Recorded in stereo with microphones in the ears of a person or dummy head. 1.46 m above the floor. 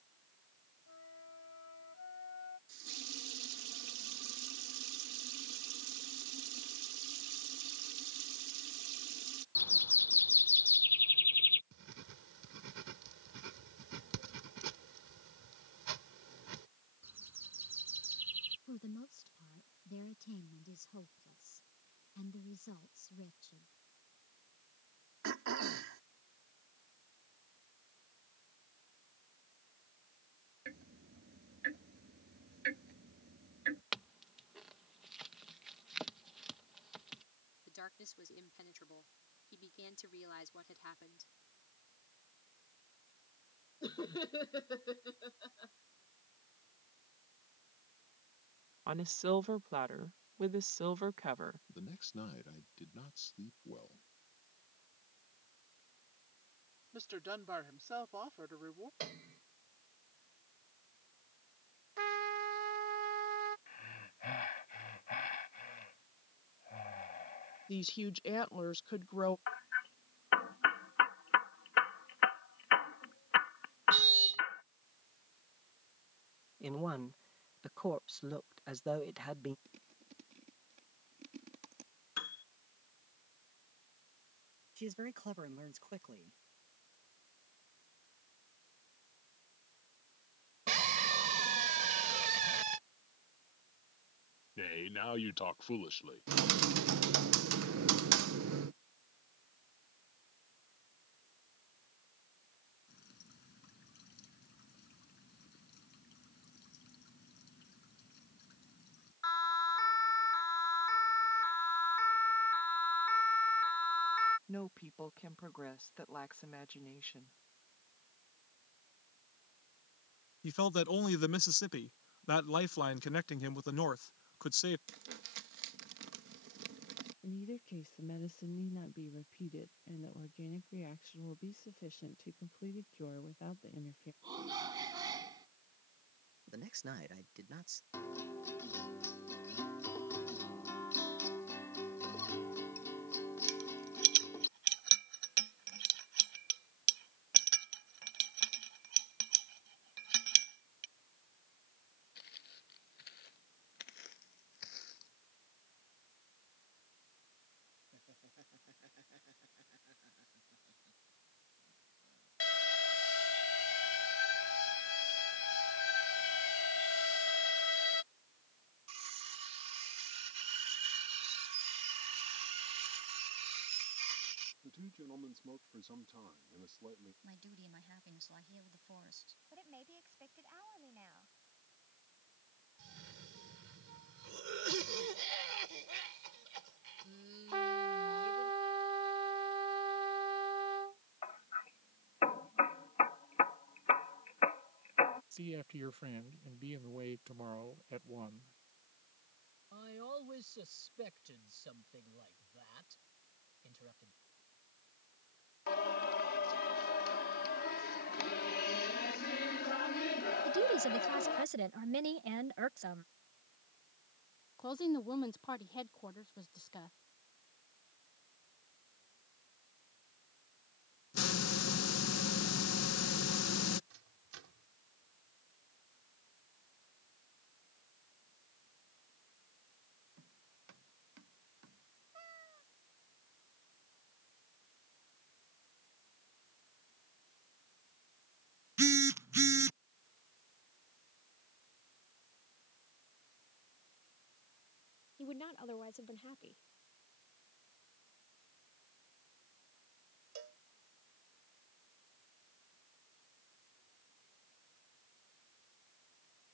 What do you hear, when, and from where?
0.9 s a flute: 70° left (ahead or behind)
2.7 s a running tap: 70° right (ahead or behind)
9.6 s a bird: 15° left (ahead or behind)
11.7 s writing: 65° right (ahead or behind)
17.0 s a bird: 10° right (ahead or behind)
18.7 s a woman speaking: 80° left
25.2 s throat clearing: 75° right (ahead or behind)
30.6 s ticking: 50° right (ahead or behind)
33.9 s a clink: 5° right (ahead or behind)
37.7 s a woman speaking: 60° left (ahead or behind)
43.8 s laughter: 20° left (ahead or behind)
48.9 s a woman speaking: 35° right (ahead or behind)
51.7 s a man speaking: 40° left (ahead or behind)
56.9 s a woman speaking: 15° right (ahead or behind)
59.0 s a piano: 45° right (ahead or behind)
62.0 s a trumpet: 55° right (ahead or behind)
63.7 s breathing: 40° left (ahead or behind)
67.7 s a woman speaking: 30° left (ahead or behind)
69.5 s hammering: 70° left (ahead or behind)
73.9 s a car horn: 40° right (ahead or behind)
76.6 s a man speaking: 5° right (ahead or behind)
79.7 s chewing: 40° right (ahead or behind)
82.2 s a piano: 80° left
84.8 s a man speaking: 40° right (ahead or behind)
90.7 s a scream: 40° right (ahead or behind)
94.6 s a man speaking: 35° left (ahead or behind)
96.3 s typing on a keyboard: 80° right
102.9 s dripping: 60° left (ahead or behind)
109.2 s a siren: 15° left (ahead or behind); by 114.4 s 5° left (ahead or behind)
114.5 s a woman speaking: 5° left (ahead or behind)
120.4 s a man speaking: 85° left
124.9 s crumpling: 70° right (ahead or behind)
127.2 s a woman speaking: 40° left (ahead or behind)
134.2 s a shout: 20° right (ahead or behind)
136.5 s a man speaking: 50° right (ahead or behind)
137.9 s a guitar: 15° left (ahead or behind)
143.5 s a rattle: 60° right (ahead or behind)
152.2 s footsteps: 55° left (ahead or behind)
157.9 s laughter: 80° right
162.4 s an alarm: 80° left
168.9 s cutlery clinking: 35° right (ahead or behind)
174.6 s a man speaking: 25° right (ahead or behind)
177.2 s a woman speaking: 70° right (ahead or behind)
179.5 s a woman speaking: 10° right (ahead or behind)
182.8 s a cough: 70° right (ahead or behind)
187.5 s a trumpet: 25° right (ahead or behind)
191.2 s hammering: 40° left (ahead or behind)
195.3 s a man speaking: 25° right (ahead or behind)
199.7 s a man speaking: 65° right (ahead or behind)
205.7 s singing: 55° left (ahead or behind)
210.4 s a woman speaking: 70° right (ahead or behind)
214.6 s a woman speaking: 20° left (ahead or behind)
221.1 s a hiss: 85° left
223.9 s a microwave: 80° right
230.2 s footsteps: 65° right (ahead or behind); by 231.8 s 70° right (ahead or behind)
232.1 s a cat meowing: 25° right (ahead or behind)
238.8 s a phone buzzing: 15° right (ahead or behind)
245.2 s a woman speaking: 30° left (ahead or behind)
250.3 s a cowbell: 60° right (ahead or behind)